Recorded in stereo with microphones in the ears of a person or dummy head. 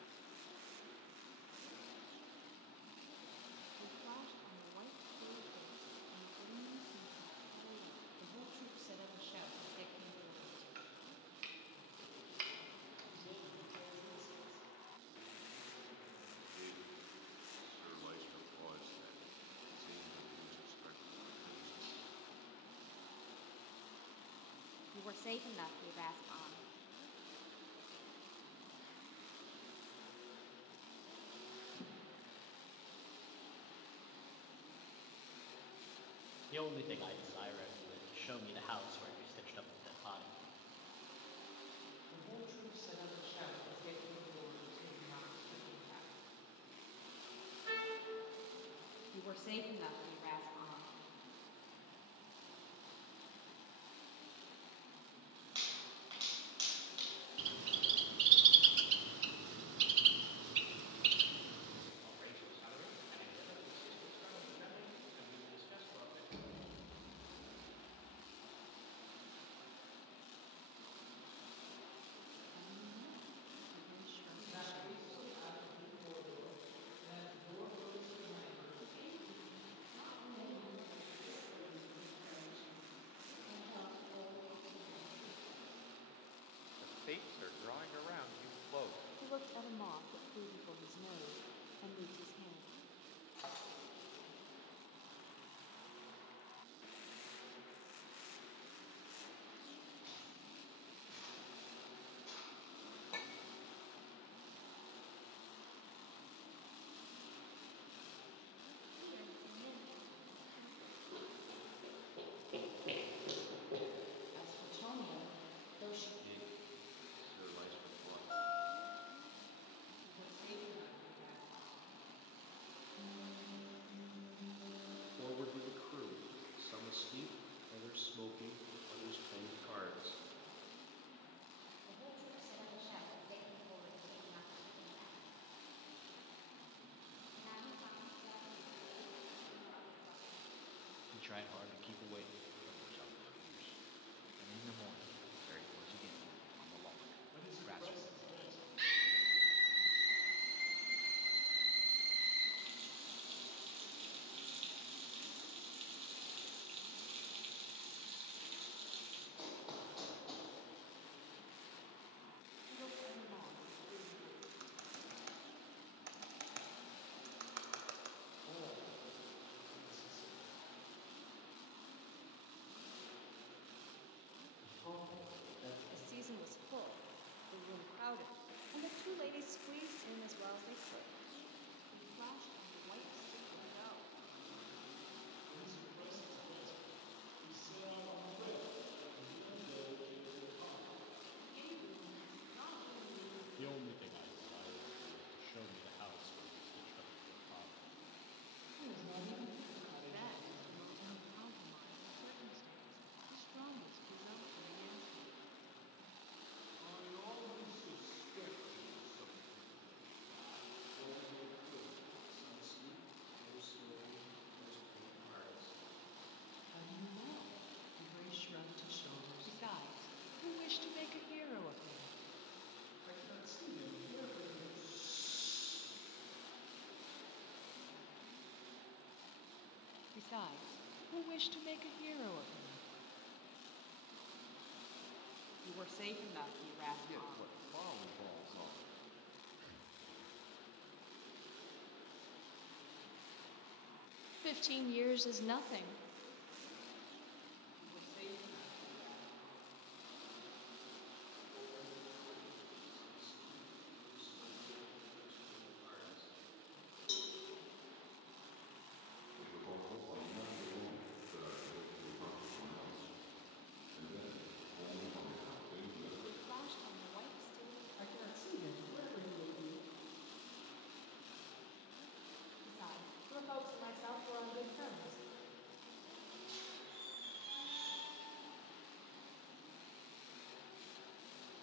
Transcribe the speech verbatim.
They flashed on the white colored face and the gleaming teeth and the light. The whole troop set up a shout as Dick came to the gate. Sir Leicester paused then, seeing that he was expecting a repentance. You were safe enough, he asked on. The only thing I desire of you is to show me the house where you stitched up the dead body. The whole troop set up a shout as Dick came forward and taken out the stricken cat. You were safe enough, he rasped on. Fates are drawing around you close. He looked at a moth that flew before his nose and moved his hand. Here it's a miniature of As for Tonia, though she... He... Sir Leicester paused. You were safe enough, he rasped on. Forward were the crew, some asleep, others smoking, others playing cards. The whole troop set up a shout as Dick came forward and taken out the stricken cat. He tried hard to keep awake, but for some excuse. And in the morning, there he was again, on the log. What is your crisis tonight? He looked at the moth that flew before him. All but necessary. The season was full, the room crowded, and the two ladies squeezed in as well as they could. They flashed on the white stick. Right out, cried Madame. What is your crisis tonight? We set out on the trail, and one day came to a pond. The game remains not only... The only thing I desire of you is to show me the house where you stitched up the dead body. It was not even near the cottage. That is the most uncompromising circumstance, the strongest presumption against me. I always suspected something like that. Forward were the crew, some asleep, others smoking, others playing cards. How do you know? Debray shrugged his shoulders. Besides, who wished to make a hero of him? I cannot see him. Wherever he is. Besides, who wished to make a hero of him? You were safe enough, he rasped on. Yes, what folly balls are. Fifteen years is nothing. You were safe enough, he rasped on. Forward were the crew, some asleep, others smoking, others playing cards. Et je pense ordinarement that I hope to accomplish my object. And then, only when I have attained it... They flashed on the white still... I cannot see him, wherever he may be. Besides, your folks and myself were on good terms.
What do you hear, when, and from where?
3.8 s a woman speaking: 70° right (ahead or behind), 0.6 m
8.2 s a woman speaking: 55° right (ahead or behind), 1.3 m
10.8 s chopping: 35° right (ahead or behind), 0.7 m
13.1 s a man speaking: 40° left (ahead or behind), 3 m
16.5 s a man speaking: 50° right (ahead or behind), 0.9 m
21.8 s a snare drum: 15° right (ahead or behind), 5 m
24.9 s a woman speaking: 5° left (ahead or behind), 0.5 m
31.7 s a thud: 5° left (ahead or behind), 3 m
36.5 s a man speaking: 15° left (ahead or behind), 1.2 m
42.1 s a woman speaking: 30° left (ahead or behind), 4 m
47.6 s a trumpet: 30° right (ahead or behind), 3 m
49.1 s a woman speaking: 40° left (ahead or behind), 1.2 m
55.5 s a pop: 20° right (ahead or behind), 3 m
57.4 s a bird: 70° right (ahead or behind), 0.7 m
62.0 s a man speaking: 30° right (ahead or behind), 3 m
66.3 s an explosion: 60° right (ahead or behind), 2.5 m
72.5 s a woman speaking: 70° right (ahead or behind), 0.8 m
74.4 s a woman speaking: 5° left (ahead or behind), 4 m
78.8 s a woman speaking: 25° right (ahead or behind), 3 m
80.3 s a woman speaking: 40° right (ahead or behind), 5 m
86.8 s a man speaking: 50° left (ahead or behind), 0.6 m
89.2 s a woman speaking: 45° left (ahead or behind), 0.7 m
93.3 s a drawer: centre (ahead or behind), 2.5 m
100.0 s footsteps: centre (ahead or behind), 5.5 m; by 102.5 s 25° left (ahead or behind), 6 m
103.1 s a clink: 5° left (ahead or behind), 0.8 m
109.0 s a woman speaking: 45° right (ahead or behind), 0.9 m
110.8 s running footsteps: 40° right (ahead or behind), 5.5 m; by 113.9 s 70° right (ahead or behind), 5.5 m
114.3 s a woman speaking: 25° left (ahead or behind), 2 m
116.2 s a man speaking: 75° right (ahead or behind), 0.9 m
118.3 s a guitar: 45° left (ahead or behind), 4.5 m
120.0 s a woman speaking: 35° right (ahead or behind), 2.5 m
123.0 s a guitar: 5° left (ahead or behind), 4.5 m
125.2 s a man speaking: 20° right (ahead or behind), 1.2 m
131.9 s a woman speaking: 10° right (ahead or behind), 3 m
137.3 s a woman speaking: 55° left (ahead or behind), 2 m
141.1 s a man speaking: 5° left (ahead or behind), 1.0 m
147.3 s a man speaking: 15° left (ahead or behind), 3 m
148.8 s a scream: 65° right (ahead or behind), 1.3 m
152.6 s a running tap: 40° right (ahead or behind), 1.3 m
159.4 s running footsteps: centre (ahead or behind), 4.5 m; by 160.5 s 15° left (ahead or behind), 3.5 m
162.7 s a woman speaking: centre (ahead or behind), 3 m
164.4 s typing on a keyboard: 50° right (ahead or behind), 1.0 m
168.4 s a man speaking: 45° left (ahead or behind), 2 m
174.6 s a man speaking: 5° left (ahead or behind), 3.5 m
175.9 s a woman speaking: 40° right (ahead or behind), 0.6 m
181.9 s a woman speaking: 40° right (ahead or behind), 1.0 m
183.5 s a man speaking: 70° right (ahead or behind), 1.0 m
185.5 s a man speaking: 80° right, 4.5 m
191.4 s a woman speaking: 80° left, 3.5 m
193.6 s a man speaking: 20° left (ahead or behind), 0.8 m
198.8 s a woman speaking: 30° right (ahead or behind), 2.0 m
200.1 s a woman speaking: 80° right, 0.8 m
206.8 s a man speaking: centre (ahead or behind), 1.5 m
211.0 s a man speaking: 75° left (ahead or behind), 4.5 m
216.7 s a woman speaking: 75° left (ahead or behind), 2.5 m
219.4 s a woman speaking: 40° left (ahead or behind), 1.0 m
223.1 s a man speaking: 50° left (ahead or behind), 4 m
224.8 s a hiss: 80° left, 5 m
230.2 s a woman speaking: 20° left (ahead or behind), 0.5 m
235.6 s a woman speaking: 5° right (ahead or behind), 0.9 m
237.1 s a man speaking: 55° left (ahead or behind), 0.9 m
239.5 s breathing: 75° right (ahead or behind), 0.8 m
244.4 s a woman speaking: 55° left (ahead or behind), 0.6 m
247.8 s a woman speaking: 45° left (ahead or behind), 3.5 m
251.5 s a man speaking: centre (ahead or behind), 4 m
257.1 s a cowbell: 75° left (ahead or behind), 2.5 m
259.4 s a man speaking: 20° right (ahead or behind), 2.5 m
266.2 s a woman speaking: 20° left (ahead or behind), 1.8 m
268.0 s a man speaking: 65° left (ahead or behind), 1.6 m
272.6 s a woman speaking: 30° left (ahead or behind), 1.7 m
276.5 s a squeak: 60° right (ahead or behind), 3 m